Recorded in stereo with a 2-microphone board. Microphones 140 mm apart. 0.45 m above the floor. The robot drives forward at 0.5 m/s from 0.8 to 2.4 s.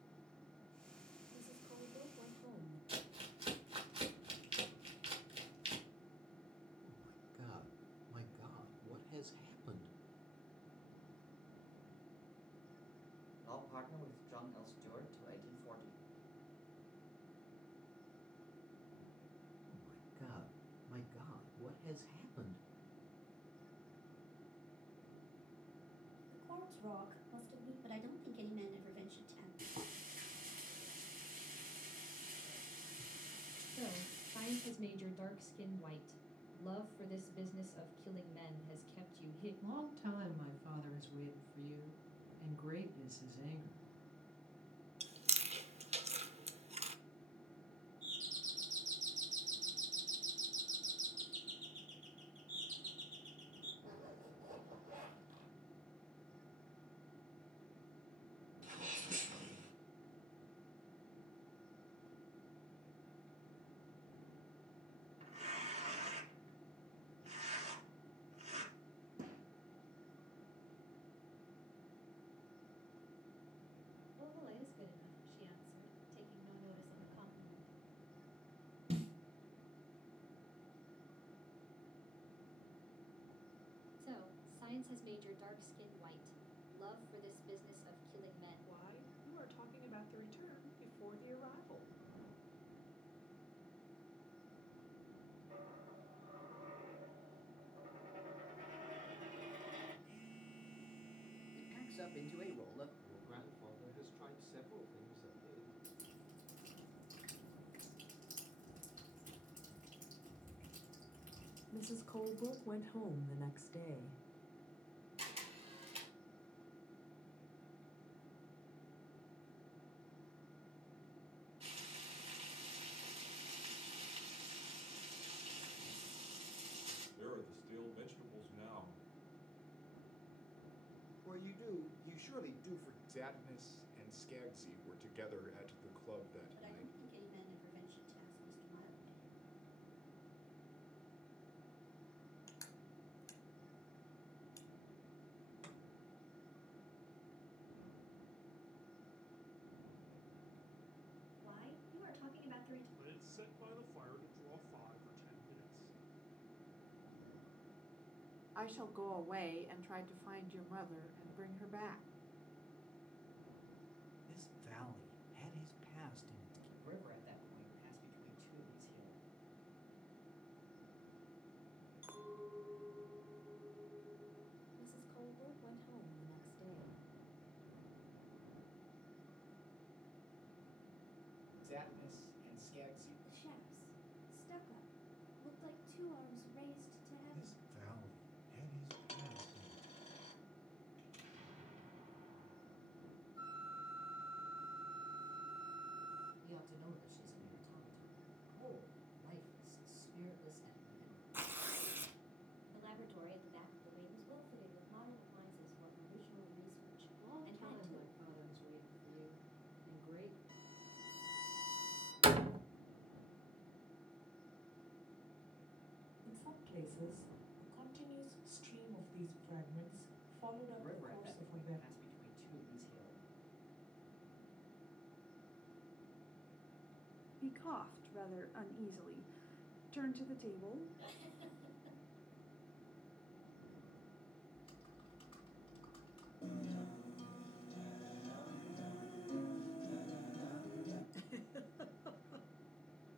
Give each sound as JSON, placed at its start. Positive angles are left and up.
{"t": 1.3, "sound": "a woman speaking", "side_deg": -55, "distance_m": 1.3}
{"t": 2.9, "sound": "crumpling", "side_deg": -45, "distance_m": 1.6}
{"t": 6.8, "sound": "a man speaking", "side_deg": -40, "distance_m": 0.9}
{"t": 13.4, "sound": "a man speaking", "side_deg": 25, "distance_m": 2.0}
{"t": 19.7, "sound": "a man speaking", "side_deg": -10, "distance_m": 1.1}
{"t": 26.3, "sound": "a woman speaking", "side_deg": -50, "distance_m": 2.5}
{"t": 27.8, "sound": "a woman speaking", "side_deg": -55, "distance_m": 2.5}
{"t": 29.6, "sound": "frying", "side_deg": -85, "distance_m": 1.3}
{"t": 33.7, "sound": "a woman speaking", "side_deg": 30, "distance_m": 1.5}
{"t": 39.6, "sound": "a woman speaking", "side_deg": -75, "distance_m": 2.5}
{"t": 45.0, "sound": "chewing", "side_deg": -50, "distance_m": 0.5}
{"t": 48.0, "sound": "a doorbell", "side_deg": -65, "distance_m": 3.0}
{"t": 53.8, "sound": "a zipper", "side_deg": -85, "distance_m": 3.5}
{"t": 58.6, "sound": "a sneeze", "side_deg": -75, "distance_m": 3.5}
{"t": 65.2, "sound": "tearing paper", "side_deg": -55, "distance_m": 2.0}
{"t": 69.2, "sound": "a gunshot", "side_deg": -85, "distance_m": 3.0}
{"t": 74.2, "sound": "a woman speaking", "side_deg": -60, "distance_m": 2.5}
{"t": 78.9, "sound": "a snare drum", "side_deg": -50, "distance_m": 3.0}
{"t": 84.0, "sound": "a woman speaking", "side_deg": -35, "distance_m": 1.1}
{"t": 88.7, "sound": "a woman speaking", "side_deg": 45, "distance_m": 1.2}
{"t": 95.5, "sound": "a dropped coin", "side_deg": -65, "distance_m": 2.5}
{"t": 100.0, "sound": "a phone buzzing", "side_deg": 75, "distance_m": 1.9}
{"t": 101.5, "sound": "a man speaking", "side_deg": 10, "distance_m": 1.2}
{"t": 103.0, "sound": "a man speaking", "side_deg": -10, "distance_m": 1.6}
{"t": 105.8, "sound": "dripping", "side_deg": -75, "distance_m": 3.0}
{"t": 111.7, "sound": "a woman speaking", "side_deg": 15, "distance_m": 1.0}
{"t": 115.2, "sound": "a camera shutter", "side_deg": -50, "distance_m": 2.0}
{"t": 121.6, "sound": "frying", "side_deg": -50, "distance_m": 3.0}
{"t": 127.2, "sound": "a man speaking", "side_deg": -55, "distance_m": 2.0}
{"t": 131.2, "sound": "a man speaking", "side_deg": 20, "distance_m": 1.0}
{"t": 133.1, "sound": "a man speaking", "side_deg": 5, "distance_m": 1.2}
{"t": 136.6, "sound": "a woman speaking", "side_deg": -70, "distance_m": 3.5}
{"t": 142.5, "sound": "crushing", "side_deg": 25, "distance_m": 1.2}
{"t": 145.6, "sound": "chopping", "side_deg": -55, "distance_m": 1.8}
{"t": 151.4, "sound": "a woman speaking", "side_deg": -65, "distance_m": 3.5}
{"t": 153.0, "sound": "a man speaking", "side_deg": -20, "distance_m": 1.3}
{"t": 158.6, "sound": "a woman speaking", "side_deg": -10, "distance_m": 0.8}
{"t": 164.3, "sound": "a man speaking", "side_deg": 5, "distance_m": 0.8}
{"t": 166.8, "sound": "a man speaking", "side_deg": -60, "distance_m": 2.5}
{"t": 172.0, "sound": "a clink", "side_deg": -15, "distance_m": 0.6}
{"t": 174.8, "sound": "a woman speaking", "side_deg": 35, "distance_m": 1.3}
{"t": 181.6, "sound": "a man speaking", "side_deg": -60, "distance_m": 2.5}
{"t": 183.2, "sound": "a woman speaking", "side_deg": 25, "distance_m": 1.1}
{"t": 187.3, "sound": "a man speaking", "side_deg": -5, "distance_m": 2.0}
{"t": 188.9, "sound": "a dropped coin", "side_deg": 50, "distance_m": 1.3}
{"t": 191.0, "sound": "an explosion", "side_deg": -60, "distance_m": 2.5}
{"t": 193.4, "sound": "a flute", "side_deg": -30, "distance_m": 0.9}
{"t": 196.4, "sound": "a man speaking", "side_deg": -70, "distance_m": 4.0}
{"t": 201.3, "sound": "tearing paper", "side_deg": -15, "distance_m": 1.0}
{"t": 202.7, "sound": "a woman speaking", "side_deg": -55, "distance_m": 3.0}
{"t": 207.2, "sound": "a woman speaking", "side_deg": -45, "distance_m": 1.0}
{"t": 210.5, "sound": "a violin", "side_deg": -50, "distance_m": 2.0}
{"t": 212.2, "sound": "a door slam", "side_deg": -45, "distance_m": 0.7}
{"t": 216.2, "sound": "a woman speaking", "side_deg": -60, "distance_m": 3.0}
{"t": 220.8, "sound": "a man speaking", "side_deg": 10, "distance_m": 2.0}
{"t": 227.4, "sound": "a woman speaking", "side_deg": 10, "distance_m": 0.8}
{"t": 231.0, "sound": "a giggle", "side_deg": -65, "distance_m": 3.0}
{"t": 234.5, "sound": "typing on a keyboard", "side_deg": 40, "distance_m": 2.5}
{"t": 236.4, "sound": "a guitar", "side_deg": 40, "distance_m": 2.5}
{"t": 241.1, "sound": "a giggle", "side_deg": 20, "distance_m": 0.7}